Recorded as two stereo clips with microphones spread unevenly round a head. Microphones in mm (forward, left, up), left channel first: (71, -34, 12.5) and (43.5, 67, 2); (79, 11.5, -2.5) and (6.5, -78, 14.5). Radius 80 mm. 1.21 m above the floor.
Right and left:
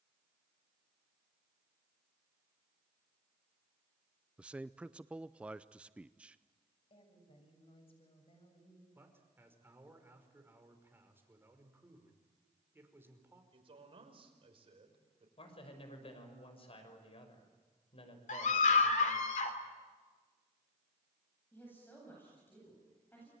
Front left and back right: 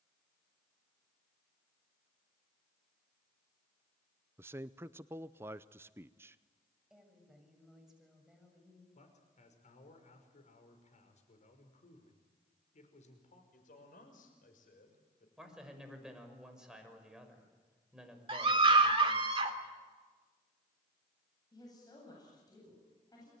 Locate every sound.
4.4 s a man speaking: 165° left, 0.6 m
6.9 s a woman speaking: 45° right, 7.5 m
8.9 s a man speaking: 35° left, 5 m
13.5 s a man speaking: 70° left, 6 m
15.4 s a man speaking: 45° right, 6 m
18.3 s a scream: 85° right, 3 m
21.5 s a woman speaking: 5° right, 9 m